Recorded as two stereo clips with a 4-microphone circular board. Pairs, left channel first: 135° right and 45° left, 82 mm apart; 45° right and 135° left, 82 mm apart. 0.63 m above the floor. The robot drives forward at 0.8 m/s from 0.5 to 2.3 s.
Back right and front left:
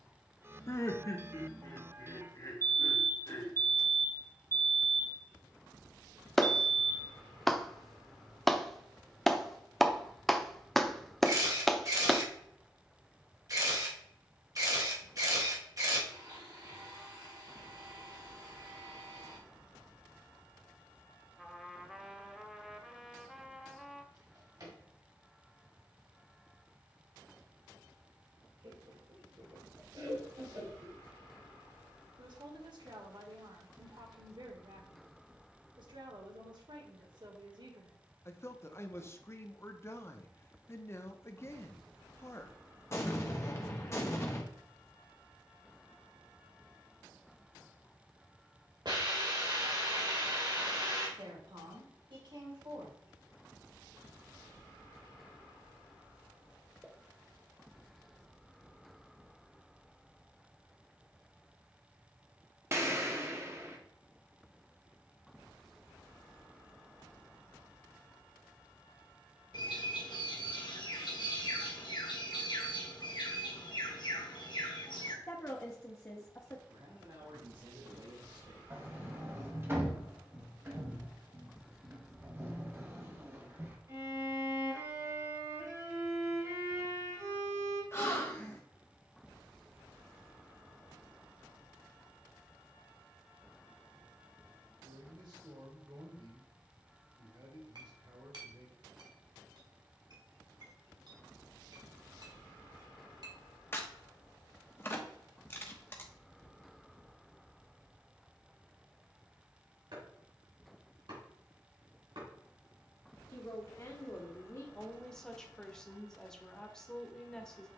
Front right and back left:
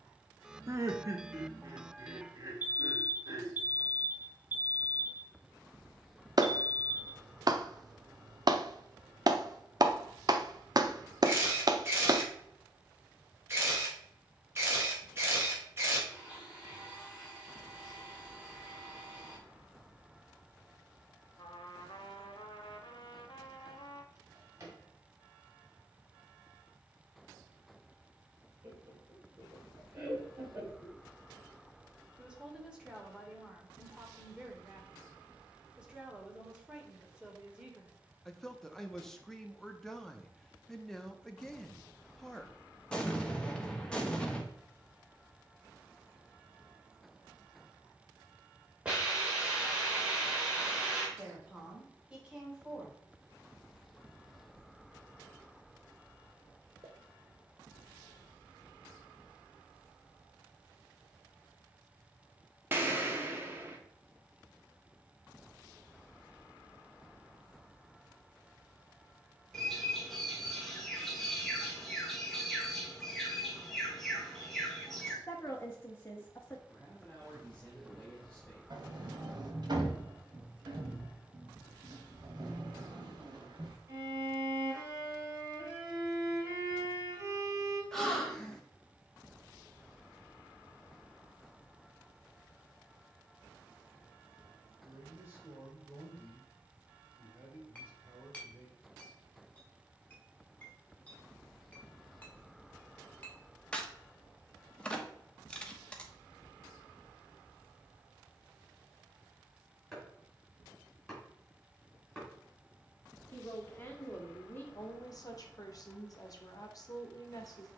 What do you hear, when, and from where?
0.7 s laughter: straight behind, 0.8 m
2.6 s a fire alarm: 165° right, 3 m
6.4 s a clap: 135° left, 0.6 m
11.2 s a camera shutter: 80° left, 1.9 m
16.1 s a blender: 60° left, 1.8 m
21.4 s a trumpet: 40° right, 0.9 m
24.1 s a drawer: 80° left, 2.5 m
28.6 s laughter: 70° left, 2.5 m
32.2 s a woman speaking: 60° left, 1.6 m
38.2 s a man speaking: 125° right, 0.7 m
42.9 s an explosion: 115° right, 1.2 m
48.9 s a hiss: 60° left, 2.5 m
51.2 s a woman speaking: 55° left, 2.5 m
56.8 s a pop: 130° left, 0.9 m
62.7 s an explosion: 85° left, 1.0 m
69.5 s a bird: 130° right, 1.4 m
75.3 s a woman speaking: 90° right, 0.9 m
76.7 s a man speaking: 30° left, 3 m
78.7 s a sliding door: 105° left, 1.4 m
83.9 s a violin: 90° left, 2.5 m
87.9 s a gasp: 125° right, 1.2 m
94.8 s a man speaking: 70° left, 2 m
97.8 s a clink: 25° left, 1.8 m
103.7 s a crack: 110° right, 1.0 m
109.9 s chopping: 45° left, 4 m
113.3 s a woman speaking: 100° right, 1.5 m
114.8 s a woman speaking: 55° right, 1.1 m